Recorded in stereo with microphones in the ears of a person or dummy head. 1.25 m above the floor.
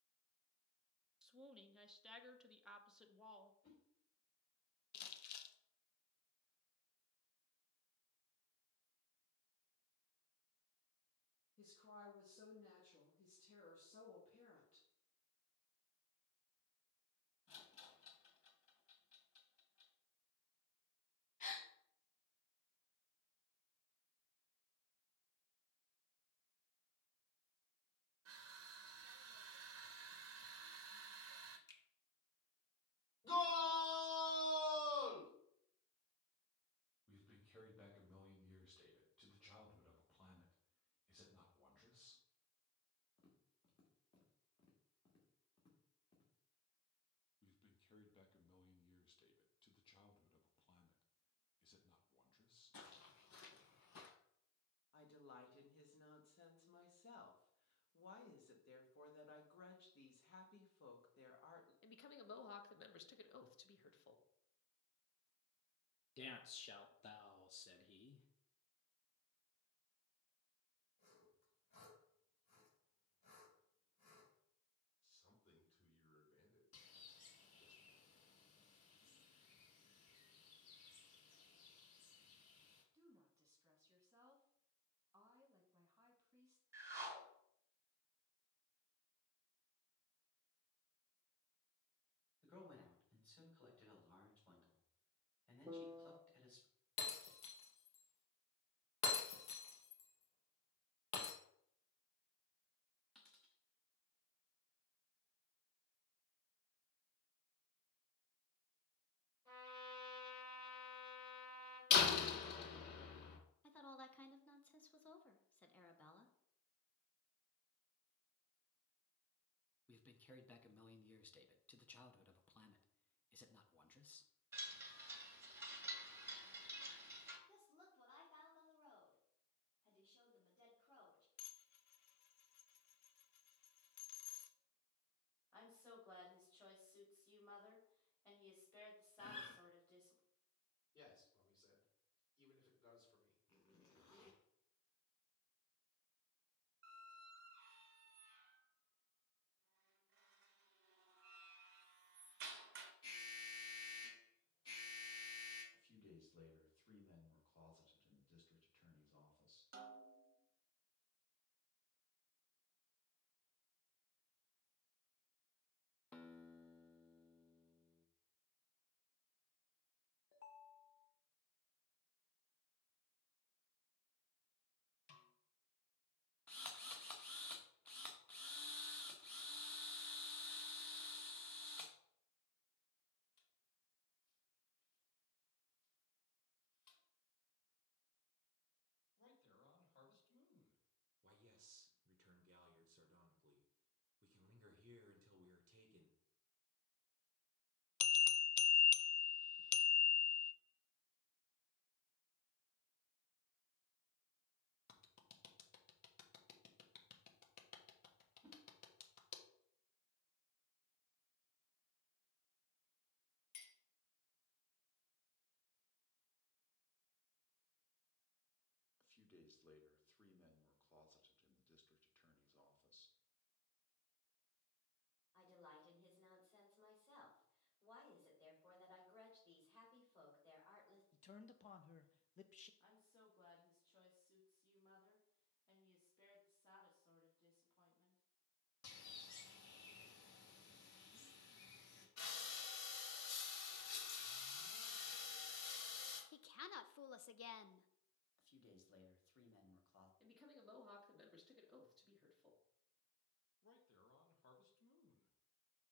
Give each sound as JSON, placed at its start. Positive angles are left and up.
{"t": 1.2, "sound": "a woman speaking", "side_deg": 0, "distance_m": 0.9}
{"t": 3.6, "sound": "a whoosh", "side_deg": 35, "distance_m": 4.5}
{"t": 4.9, "sound": "crumpling", "side_deg": 55, "distance_m": 1.0}
{"t": 11.6, "sound": "a woman speaking", "side_deg": 40, "distance_m": 1.9}
{"t": 17.5, "sound": "a rattle", "side_deg": 35, "distance_m": 2.5}
{"t": 21.4, "sound": "a gasp", "side_deg": 40, "distance_m": 1.3}
{"t": 28.2, "sound": "crushing", "side_deg": -80, "distance_m": 0.6}
{"t": 31.7, "sound": "a finger snap", "side_deg": 20, "distance_m": 1.5}
{"t": 33.2, "sound": "a shout", "side_deg": 20, "distance_m": 4.0}
{"t": 37.1, "sound": "a man speaking", "side_deg": 5, "distance_m": 2.0}
{"t": 43.2, "sound": "tapping", "side_deg": 25, "distance_m": 2.0}
{"t": 47.4, "sound": "a man speaking", "side_deg": 25, "distance_m": 0.9}
{"t": 52.7, "sound": "footsteps", "side_deg": 50, "distance_m": 1.9}
{"t": 54.9, "sound": "a woman speaking", "side_deg": 55, "distance_m": 1.5}
{"t": 61.8, "sound": "a woman speaking", "side_deg": 65, "distance_m": 1.1}
{"t": 66.2, "sound": "a man speaking", "side_deg": 35, "distance_m": 0.7}
{"t": 71.0, "sound": "sawing", "side_deg": 40, "distance_m": 4.0}
{"t": 75.0, "sound": "a man speaking", "side_deg": 35, "distance_m": 4.5}
{"t": 76.7, "sound": "a bird", "side_deg": 45, "distance_m": 2.5}
{"t": 82.9, "sound": "a woman speaking", "side_deg": -10, "distance_m": 1.8}
{"t": 86.7, "sound": "a whoosh", "side_deg": -15, "distance_m": 1.7}
{"t": 92.4, "sound": "a man speaking", "side_deg": 10, "distance_m": 3.5}
{"t": 95.7, "sound": "a piano", "side_deg": -15, "distance_m": 0.6}
{"t": 97.0, "sound": "breaking glass", "side_deg": 55, "distance_m": 2.0}
{"t": 103.2, "sound": "a dropped coin", "side_deg": 0, "distance_m": 0.8}
{"t": 109.5, "sound": "a trumpet", "side_deg": 15, "distance_m": 4.0}
{"t": 111.9, "sound": "a door slam", "side_deg": 55, "distance_m": 2.5}
{"t": 113.6, "sound": "a woman speaking", "side_deg": 10, "distance_m": 1.0}
{"t": 119.9, "sound": "a man speaking", "side_deg": 10, "distance_m": 0.9}
{"t": 124.5, "sound": "a chime", "side_deg": -15, "distance_m": 1.6}
{"t": 127.5, "sound": "a woman speaking", "side_deg": 20, "distance_m": 3.0}
{"t": 131.4, "sound": "dishes clattering", "side_deg": 55, "distance_m": 0.6}
{"t": 135.5, "sound": "a woman speaking", "side_deg": 10, "distance_m": 3.5}
{"t": 139.2, "sound": "a guitar", "side_deg": 35, "distance_m": 3.5}
{"t": 140.9, "sound": "a man speaking", "side_deg": 20, "distance_m": 4.0}
{"t": 143.5, "sound": "a zipper", "side_deg": 20, "distance_m": 3.0}
{"t": 146.8, "sound": "a squeak", "side_deg": -55, "distance_m": 0.7}
{"t": 153.0, "sound": "an alarm", "side_deg": 25, "distance_m": 4.0}
{"t": 155.7, "sound": "a man speaking", "side_deg": 40, "distance_m": 3.0}
{"t": 159.7, "sound": "a snare drum", "side_deg": -45, "distance_m": 0.9}
{"t": 166.1, "sound": "a guitar", "side_deg": 5, "distance_m": 0.7}
{"t": 170.3, "sound": "a ringtone", "side_deg": 50, "distance_m": 1.1}
{"t": 175.1, "sound": "a snare drum", "side_deg": 60, "distance_m": 1.9}
{"t": 176.5, "sound": "a drill", "side_deg": 10, "distance_m": 1.1}
{"t": 183.4, "sound": "a squeak", "side_deg": 50, "distance_m": 2.5}
{"t": 189.2, "sound": "a man speaking", "side_deg": 65, "distance_m": 2.5}
{"t": 191.2, "sound": "a man speaking", "side_deg": -40, "distance_m": 0.8}
{"t": 198.0, "sound": "a bell", "side_deg": 45, "distance_m": 0.5}
{"t": 204.9, "sound": "a clap", "side_deg": 50, "distance_m": 1.2}
{"t": 208.4, "sound": "a whoosh", "side_deg": -10, "distance_m": 1.7}
{"t": 213.5, "sound": "a clink", "side_deg": 60, "distance_m": 1.6}
{"t": 219.0, "sound": "a man speaking", "side_deg": 10, "distance_m": 1.5}
{"t": 225.3, "sound": "a woman speaking", "side_deg": 15, "distance_m": 3.5}
{"t": 231.1, "sound": "a man speaking", "side_deg": 35, "distance_m": 0.6}
{"t": 232.8, "sound": "a woman speaking", "side_deg": 20, "distance_m": 1.7}
{"t": 238.8, "sound": "a bird", "side_deg": 70, "distance_m": 2.0}
{"t": 242.2, "sound": "breathing", "side_deg": 65, "distance_m": 2.5}
{"t": 246.3, "sound": "a woman speaking", "side_deg": 70, "distance_m": 0.6}
{"t": 248.4, "sound": "a man speaking", "side_deg": 80, "distance_m": 1.7}
{"t": 250.2, "sound": "a woman speaking", "side_deg": 0, "distance_m": 1.3}
{"t": 253.6, "sound": "a man speaking", "side_deg": 70, "distance_m": 1.6}